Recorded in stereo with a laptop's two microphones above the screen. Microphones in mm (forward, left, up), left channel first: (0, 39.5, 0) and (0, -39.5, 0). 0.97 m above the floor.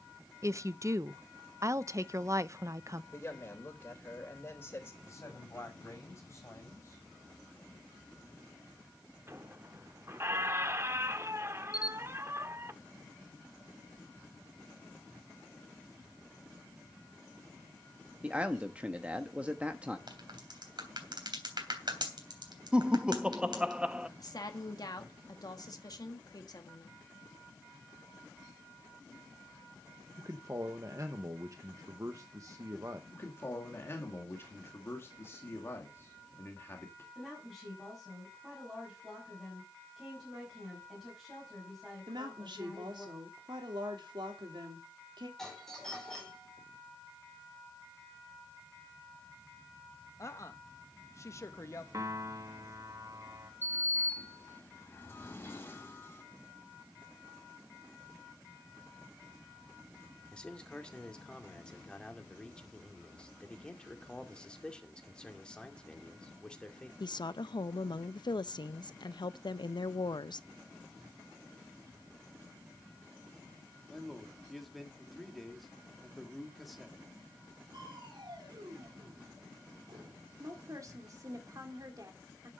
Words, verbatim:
If you do, I'll take your life when I come. The young man looked at her and then said, "The seven black rains of silence." The island of Trinidad was at that time saddening doubt, a dull suspicion creeps over me. You can follow an animal which can traverse the sea of ice. You can follow an animal which can traverse the sea of ice and inhabit. The mountain sheep also, quite a large flock of them, came to my camp and took shelter beside a. The mountain sheep also, quite a large flock of them, came. Uh-uh. She shook her yup. As soon as Carson and his comrades had got out of the reach of the Indians, they began to recall the suspicions concerning signs of Indians, which their faith. He sought a home among the Philistines and helped them in their wars. My lord, he has been for three days at the Rue Cassette. No person is seen upon her decks.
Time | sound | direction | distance
0.4 | a woman speaking | 40° right (ahead or behind) | 0.5 m
3.1 | a woman speaking | 30° left (ahead or behind) | 4 m
5.0 | a man speaking | 35° left (ahead or behind) | 7 m
9.3 | a squeak | 35° right (ahead or behind) | 0.7 m
11.7 | a camera shutter | 50° left (ahead or behind) | 0.8 m
18.2 | a man speaking | 15° right (ahead or behind) | 1.1 m
20.1 | a crack | 65° right (ahead or behind) | 3 m
22.7 | laughter | 10° right (ahead or behind) | 0.9 m
24.2 | a woman speaking | 55° left (ahead or behind) | 1.6 m
30.2 | a man speaking | 45° right (ahead or behind) | 0.9 m
33.1 | a man speaking | 30° left (ahead or behind) | 1.9 m
37.1 | a woman speaking | 5° right (ahead or behind) | 5.5 m
42.1 | a woman speaking | 75° right (ahead or behind) | 2.5 m
45.4 | a doorbell | 5° left (ahead or behind) | 4.5 m
50.2 | a woman speaking | 40° left (ahead or behind) | 1.4 m
51.9 | a piano | 45° right (ahead or behind) | 0.8 m
53.6 | a sliding door | 30° left (ahead or behind) | 4 m
60.3 | a man speaking | 15° left (ahead or behind) | 2.5 m
67.0 | a woman speaking | 70° left (ahead or behind) | 0.5 m
73.9 | a man speaking | centre (ahead or behind) | 1.5 m
77.7 | crushing | 65° right (ahead or behind) | 3 m
80.4 | a woman speaking | 45° right (ahead or behind) | 2 m